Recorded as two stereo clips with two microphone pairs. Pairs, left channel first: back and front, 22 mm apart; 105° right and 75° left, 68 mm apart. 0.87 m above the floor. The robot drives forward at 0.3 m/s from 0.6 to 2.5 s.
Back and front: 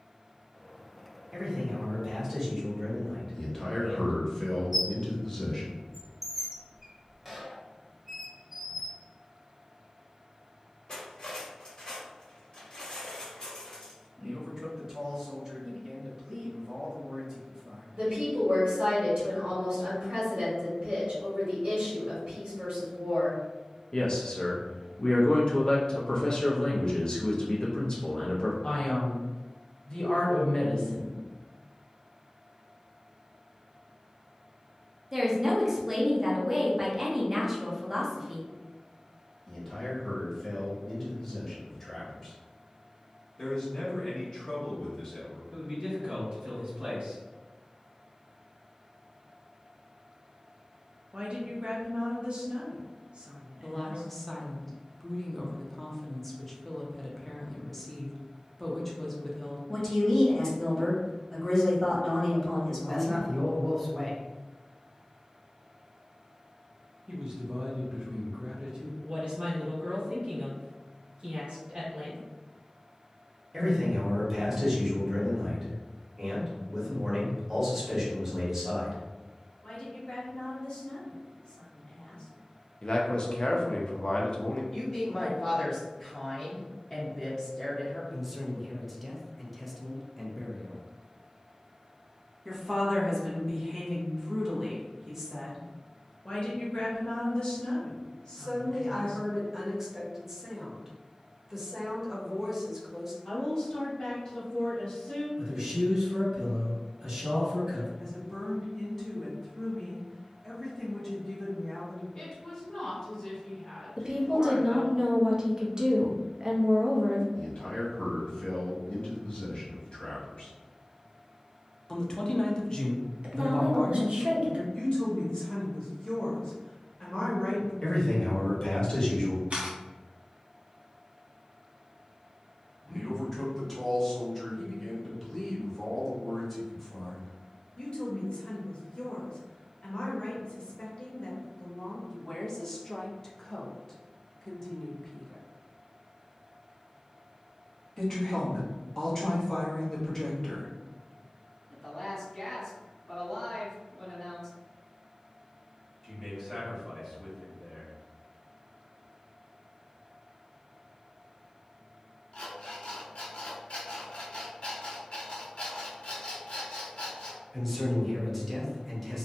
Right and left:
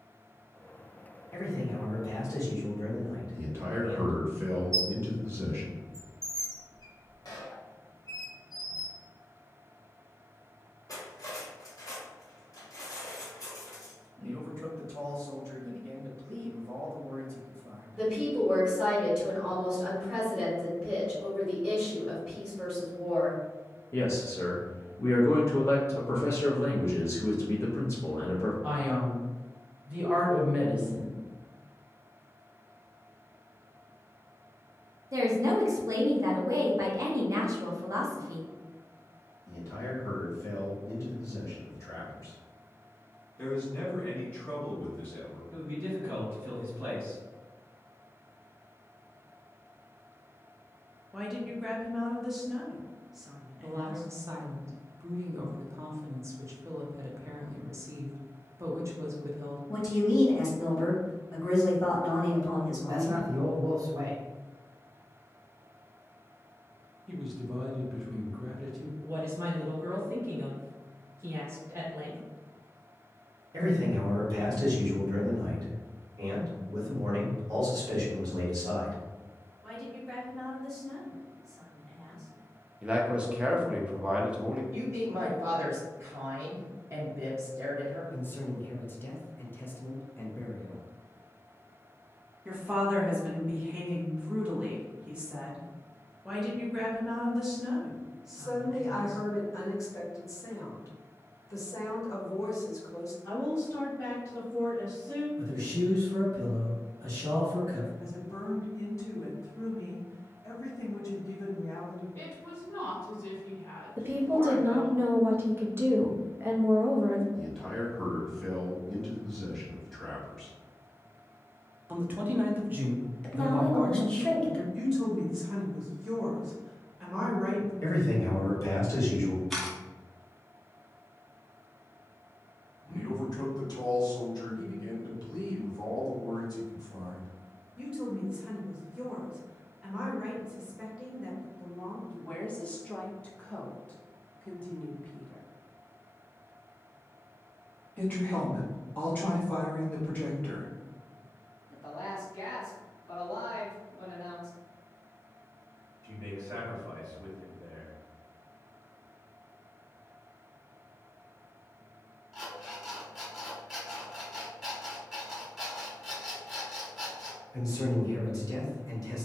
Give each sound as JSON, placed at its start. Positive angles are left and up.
{"t": 1.3, "sound": "a man speaking", "azimuth_deg": -55, "distance_m": 0.8}
{"t": 3.3, "sound": "a man speaking", "azimuth_deg": 110, "distance_m": 0.9}
{"t": 4.7, "sound": "a squeak", "azimuth_deg": -85, "distance_m": 0.8}
{"t": 10.9, "sound": "cutlery clinking", "azimuth_deg": -135, "distance_m": 1.0}
{"t": 14.2, "sound": "a man speaking", "azimuth_deg": 70, "distance_m": 1.5}
{"t": 17.9, "sound": "a woman speaking", "azimuth_deg": -10, "distance_m": 1.1}
{"t": 23.9, "sound": "a man speaking", "azimuth_deg": -140, "distance_m": 0.5}
{"t": 28.6, "sound": "a man speaking", "azimuth_deg": 140, "distance_m": 0.9}
{"t": 35.1, "sound": "a woman speaking", "azimuth_deg": 75, "distance_m": 0.6}
{"t": 39.5, "sound": "a man speaking", "azimuth_deg": -115, "distance_m": 1.4}
{"t": 43.4, "sound": "a man speaking", "azimuth_deg": -165, "distance_m": 1.0}
{"t": 45.5, "sound": "a man speaking", "azimuth_deg": 20, "distance_m": 1.2}
{"t": 51.1, "sound": "a woman speaking", "azimuth_deg": -10, "distance_m": 0.5}
{"t": 53.6, "sound": "a woman speaking", "azimuth_deg": 100, "distance_m": 0.6}
{"t": 59.7, "sound": "a woman speaking", "azimuth_deg": -115, "distance_m": 1.4}
{"t": 62.9, "sound": "a man speaking", "azimuth_deg": 95, "distance_m": 0.7}
{"t": 67.1, "sound": "a man speaking", "azimuth_deg": -10, "distance_m": 0.6}
{"t": 69.0, "sound": "a woman speaking", "azimuth_deg": 30, "distance_m": 1.2}
{"t": 73.5, "sound": "a man speaking", "azimuth_deg": 75, "distance_m": 1.0}
{"t": 79.6, "sound": "a woman speaking", "azimuth_deg": 170, "distance_m": 0.8}
{"t": 82.8, "sound": "a man speaking", "azimuth_deg": 140, "distance_m": 0.5}
{"t": 84.7, "sound": "a woman speaking", "azimuth_deg": 110, "distance_m": 0.7}
{"t": 88.1, "sound": "a man speaking", "azimuth_deg": -95, "distance_m": 0.5}
{"t": 92.5, "sound": "a woman speaking", "azimuth_deg": 60, "distance_m": 0.8}
{"t": 96.2, "sound": "a woman speaking", "azimuth_deg": 160, "distance_m": 1.0}
{"t": 98.3, "sound": "a woman speaking", "azimuth_deg": -75, "distance_m": 0.8}
{"t": 103.2, "sound": "a woman speaking", "azimuth_deg": -150, "distance_m": 1.1}
{"t": 105.4, "sound": "a man speaking", "azimuth_deg": 45, "distance_m": 1.2}
{"t": 108.0, "sound": "a woman speaking", "azimuth_deg": -115, "distance_m": 0.7}
{"t": 112.2, "sound": "a woman speaking", "azimuth_deg": -135, "distance_m": 1.2}
{"t": 114.0, "sound": "a woman speaking", "azimuth_deg": 45, "distance_m": 0.6}
{"t": 117.3, "sound": "a man speaking", "azimuth_deg": 170, "distance_m": 1.4}
{"t": 121.9, "sound": "a man speaking", "azimuth_deg": 130, "distance_m": 0.5}
{"t": 123.2, "sound": "a woman speaking", "azimuth_deg": -30, "distance_m": 0.7}
{"t": 124.7, "sound": "a woman speaking", "azimuth_deg": 160, "distance_m": 1.1}
{"t": 127.8, "sound": "a man speaking", "azimuth_deg": -145, "distance_m": 1.0}
{"t": 129.5, "sound": "a camera shutter", "azimuth_deg": -15, "distance_m": 0.7}
{"t": 132.8, "sound": "a man speaking", "azimuth_deg": -105, "distance_m": 1.1}
{"t": 137.8, "sound": "a woman speaking", "azimuth_deg": 150, "distance_m": 0.8}
{"t": 142.1, "sound": "a woman speaking", "azimuth_deg": -155, "distance_m": 0.6}
{"t": 148.0, "sound": "a woman speaking", "azimuth_deg": -135, "distance_m": 0.9}
{"t": 151.7, "sound": "a woman speaking", "azimuth_deg": -110, "distance_m": 1.6}
{"t": 156.0, "sound": "a man speaking", "azimuth_deg": 75, "distance_m": 1.3}
{"t": 162.3, "sound": "an alarm clock", "azimuth_deg": 160, "distance_m": 1.1}
{"t": 167.5, "sound": "a man speaking", "azimuth_deg": -100, "distance_m": 0.9}